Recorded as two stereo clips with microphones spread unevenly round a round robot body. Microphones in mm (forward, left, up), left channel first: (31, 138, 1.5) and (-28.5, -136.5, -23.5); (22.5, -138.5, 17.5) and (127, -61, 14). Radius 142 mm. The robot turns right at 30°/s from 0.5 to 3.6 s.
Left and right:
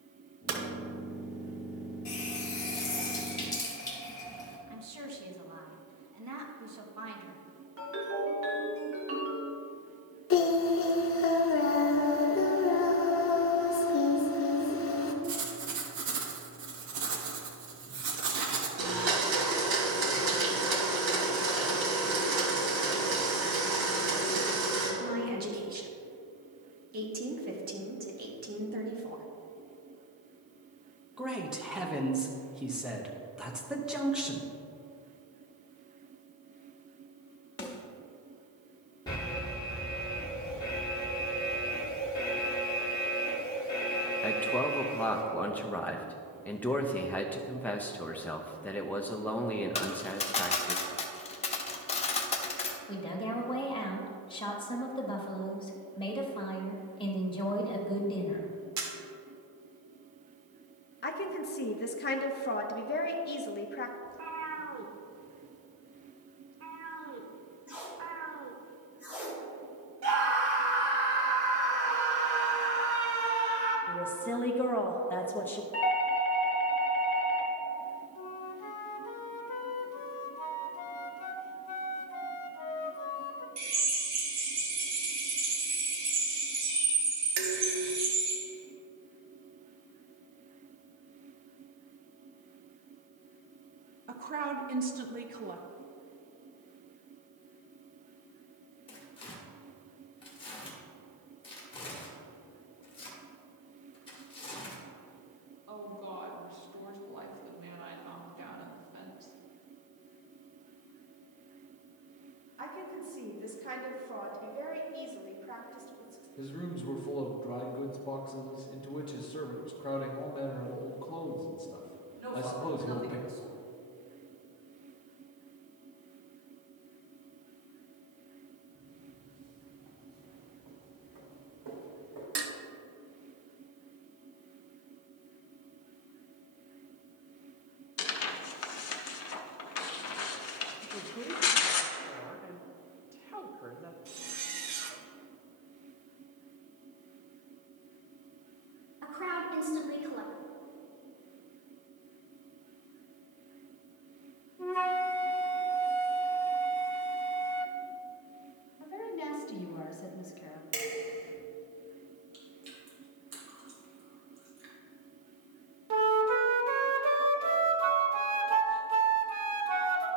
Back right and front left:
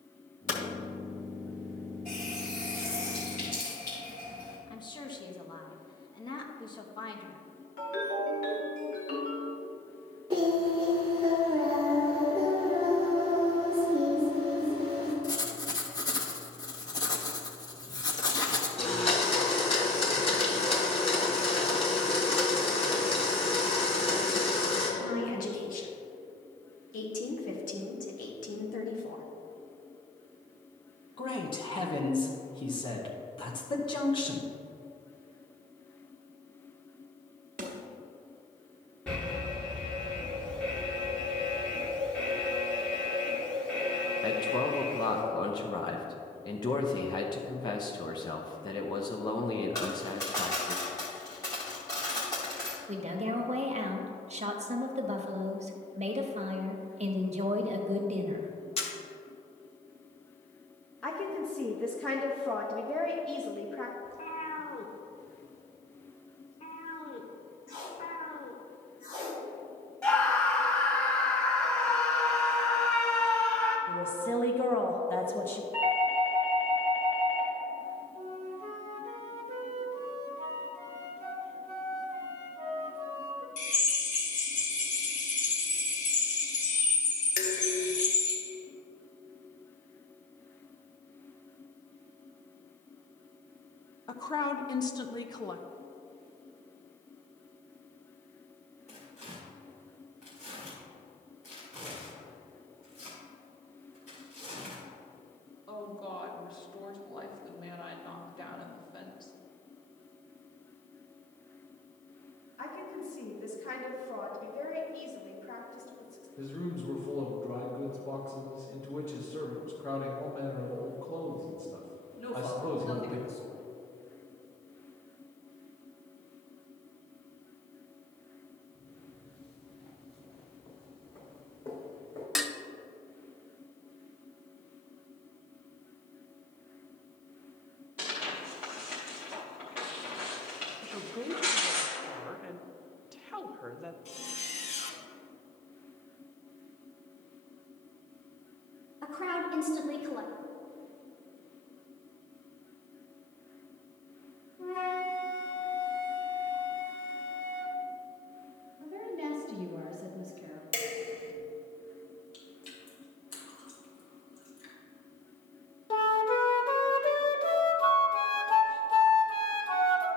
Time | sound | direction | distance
0.5 | hammering | 150° right | 1.3 m
2.0 | a running tap | 110° left | 1.5 m
4.7 | a woman speaking | 90° right | 1.3 m
7.8 | a ringtone | 150° right | 1.9 m
10.3 | singing | 105° left | 0.7 m
15.2 | writing | 80° right | 1.2 m
18.8 | a blender | 105° right | 2.5 m
25.0 | a woman speaking | 160° right | 1.4 m
31.2 | a man speaking | 175° left | 0.8 m
37.6 | a snare drum | 25° left | 1.0 m
39.1 | an alarm | 145° left | 1.5 m
44.2 | a man speaking | 165° left | 0.5 m
49.8 | a dropped coin | 145° left | 0.7 m
52.9 | a woman speaking | 5° left | 1.2 m
58.8 | a camera shutter | 100° right | 1.5 m
61.0 | a woman speaking | 130° left | 0.6 m
64.0 | a cat meowing | 135° right | 0.9 m
67.7 | tape being pulled | 170° left | 2.5 m
70.0 | a scream | 75° right | 2 m
73.9 | a woman speaking | 165° left | 0.6 m
75.7 | a doorbell | 110° left | 1.4 m
78.2 | a flute | 70° left | 0.9 m
83.6 | a drill | 125° right | 1.7 m
87.4 | dishes clattering | 120° right | 0.9 m
94.1 | a woman speaking | 110° right | 0.6 m
98.9 | tearing paper | 150° left | 1.7 m
105.7 | a woman speaking | 85° right | 1.8 m
112.6 | a woman speaking | 160° right | 1.6 m
116.4 | a man speaking | 150° left | 0.8 m
122.2 | a man speaking | 105° right | 1.6 m
128.8 | footsteps | 120° right | 1.7 m
132.3 | dishes clattering | 50° right | 0.7 m
138.0 | tearing paper | 120° left | 0.7 m
140.8 | a woman speaking | 40° right | 0.6 m
144.1 | a zipper | 105° right | 0.9 m
149.0 | a woman speaking | 90° right | 1.7 m
154.6 | a flute | 150° left | 0.5 m
158.8 | a woman speaking | 90° left | 1.2 m
160.7 | dishes clattering | 95° right | 1.4 m
162.3 | chewing | 125° right | 3 m
165.9 | a flute | 100° right | 0.9 m